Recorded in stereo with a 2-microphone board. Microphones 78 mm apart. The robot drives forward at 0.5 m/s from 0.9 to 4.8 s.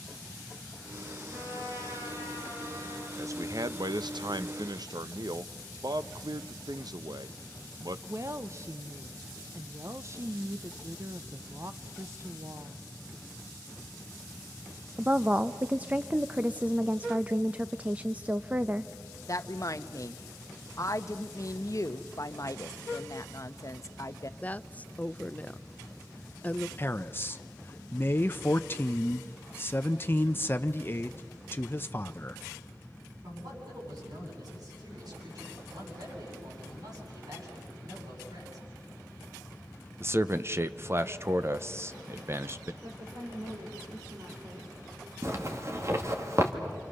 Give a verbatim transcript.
As we had by this time finished our meal, Bob cleared the things away. But well she knew, and well she knew the glitter of the rock crystal wall. Above all, we can strengthen the criticism against our dream interpretation still further. That reminds me, I didn't mean you by Midas in that nonsense. I bet that's over now. And the Paris, May fourteenth, seventeen seventy-eight, to his father. The serpent shape flashed toward us. It vanished.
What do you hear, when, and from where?
1.3 s a trumpet: 80° right, 8 m; by 3.1 s 85° right, 8 m
3.2 s a man speaking: 45° right (ahead or behind), 0.8 m; by 8.0 s 60° right (ahead or behind), 0.6 m
8.1 s a woman speaking: 40° right (ahead or behind), 0.8 m
15.0 s a woman speaking: 20° right (ahead or behind), 0.5 m
19.3 s a woman speaking: 45° left (ahead or behind), 0.9 m
24.4 s a woman speaking: 20° left (ahead or behind), 0.5 m
26.8 s a man speaking: 30° left (ahead or behind), 0.6 m
33.2 s a man speaking: 70° right (ahead or behind), 9 m
40.0 s a man speaking: 35° right (ahead or behind), 0.7 m
42.8 s a woman speaking: 50° right (ahead or behind), 3.5 m
45.2 s a zipper: 40° right (ahead or behind), 1.9 m